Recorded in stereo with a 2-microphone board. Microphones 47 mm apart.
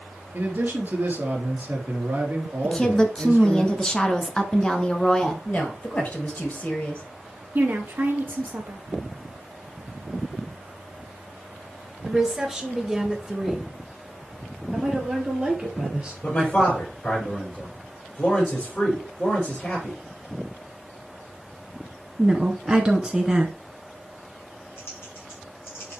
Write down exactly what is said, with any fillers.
In addition to this audience have been arriving all the kid looked keenly into the shadows up and down the arroyo. No, the question was too serious. Here now, try and eat some supper. The reception began at three. I might have learned to like it by this. But my father, cried Lorenzo. Florence is free. Florence is happy. No, I don't say that.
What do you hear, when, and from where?
0.3 s a man speaking: 45° right (ahead or behind), 3 m
2.6 s a woman speaking: 15° left (ahead or behind), 1.1 m
5.5 s a woman speaking: 35° left (ahead or behind), 3.5 m
7.5 s a woman speaking: 50° right (ahead or behind), 2 m
12.1 s a woman speaking: 15° right (ahead or behind), 2.5 m
14.7 s a woman speaking: 25° right (ahead or behind), 2.5 m
16.2 s a man speaking: 30° left (ahead or behind), 6 m
22.2 s a woman speaking: 20° right (ahead or behind), 1.1 m
24.8 s typing on a keyboard: 55° left (ahead or behind), 4.5 m